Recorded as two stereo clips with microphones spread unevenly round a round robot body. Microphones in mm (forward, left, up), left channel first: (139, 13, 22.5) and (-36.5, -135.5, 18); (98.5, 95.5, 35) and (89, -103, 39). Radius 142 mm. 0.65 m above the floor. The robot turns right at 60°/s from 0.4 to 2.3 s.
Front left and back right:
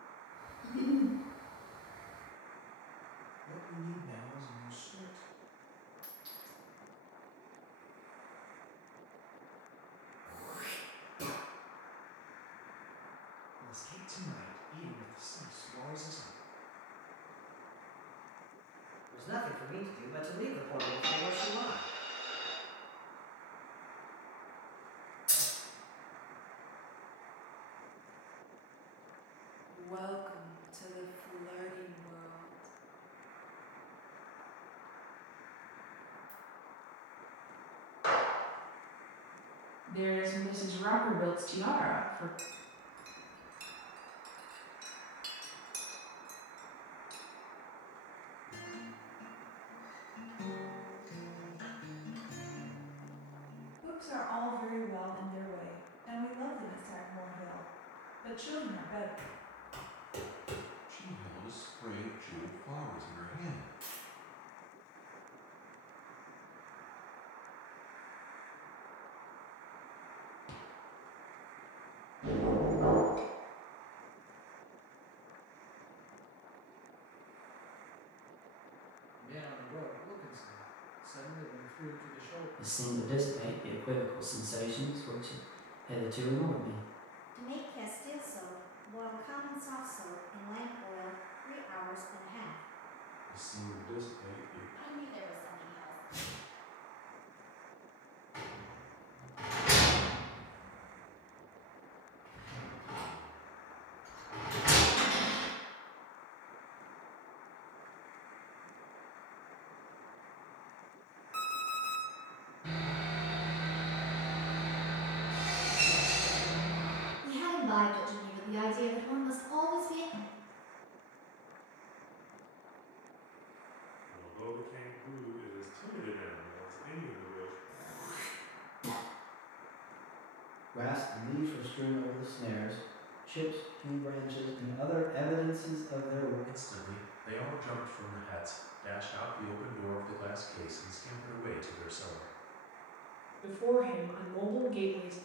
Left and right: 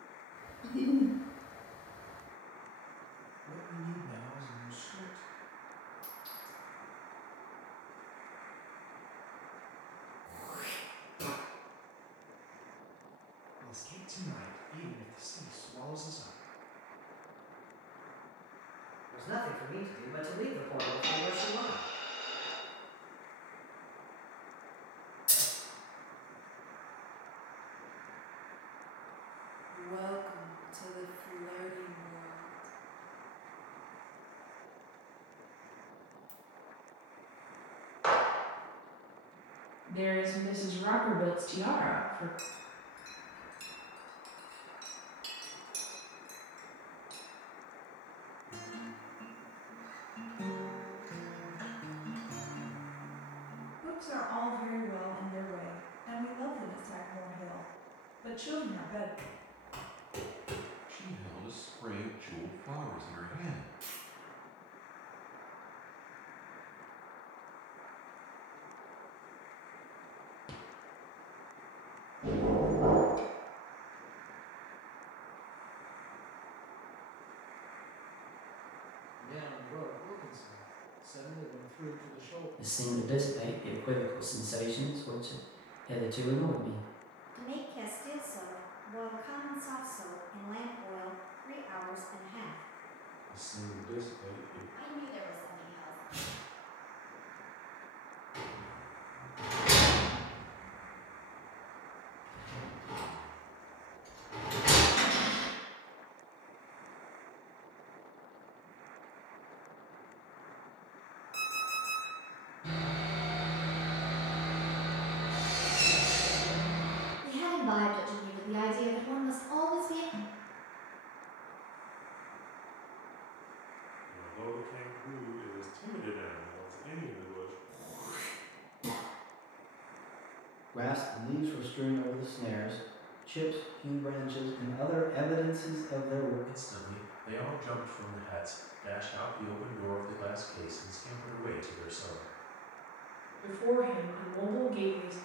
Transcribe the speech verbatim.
What we need now is a new script. We'll escape tonight, even if the sea swallows us up. There's nothing for me to do but to leave the portal from where she was. Welcome to the flirting world. There's Missus Rockerbilt's tiara for... Books are all very well in their way, and we love them at Sagamore Hill, but children are better. She held a spray of jeweled flowers in her hand. Man on the road looking smart. Suddenly went through to the shoulder. This seemed to dissipate the equivocal sensations which had hitherto annoyed me. To make Castile soap, boil common soft soap in lamp oil three hours and a half. It seemed to dissipate. I knew there was something else. He had imbibed at Geneva the idea that one must always be at home. Although the kangaroo is as timid an animal as any in the bush. Grass and leaves were strewn over the snares, chips, hewn branches, and other evidences of their work. Instantly, they all jumped from the huts, dashed out the open door of the glass case, and scampered away to their cellar. Before him, on mobile gateways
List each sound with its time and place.
0.6 s a giggle: 30° left, 0.9 m; by 1.1 s 60° left, 0.9 m
3.4 s a man speaking: 175° right, 1.2 m
6.0 s a clink: 155° left, 0.7 m
10.2 s throat clearing: 145° left, 0.8 m
13.6 s a man speaking: 140° right, 1.6 m
19.1 s a man speaking: 140° right, 1.5 m
20.8 s a dropped coin: 105° left, 0.8 m
25.3 s scissors: 130° left, 1.4 m
29.7 s a woman speaking: 45° right, 0.6 m
36.3 s a ringtone: 100° left, 0.6 m
38.0 s a gunshot: 5° left, 0.9 m
39.9 s a woman speaking: 145° right, 1.8 m
42.4 s a clink: 85° right, 0.8 m
48.5 s a guitar: 10° left, 0.5 m
53.8 s a woman speaking: 110° left, 1.5 m
59.2 s knocking: 165° right, 0.9 m
60.9 s a man speaking: 20° right, 0.6 m
63.8 s a dropped coin: 70° right, 1.0 m
70.5 s a rattle: 25° left, 0.6 m
72.2 s knocking: 145° right, 1.4 m
79.2 s a man speaking: 60° right, 1.6 m
82.6 s a man speaking: 135° left, 0.9 m
87.3 s a woman speaking: 25° right, 0.7 m
93.3 s a man speaking: 125° right, 1.2 m
94.8 s a woman speaking: 65° left, 1.0 m
96.1 s a whoosh: 35° right, 0.7 m
98.3 s a rattle: 120° left, 1.5 m
105.0 s a cupboard door: 85° left, 1.0 m
111.3 s an alarm clock: 55° right, 0.9 m
112.6 s sawing: 130° left, 1.4 m
117.2 s a woman speaking: 125° right, 1.5 m
120.1 s a snare drum: 85° left, 0.7 m
124.1 s a man speaking: 35° left, 0.9 m
127.7 s throat clearing: 35° left, 1.6 m
130.7 s a man speaking: 40° left, 1.0 m
136.4 s a man speaking: 130° right, 0.8 m
143.4 s a woman speaking: 50° right, 1.2 m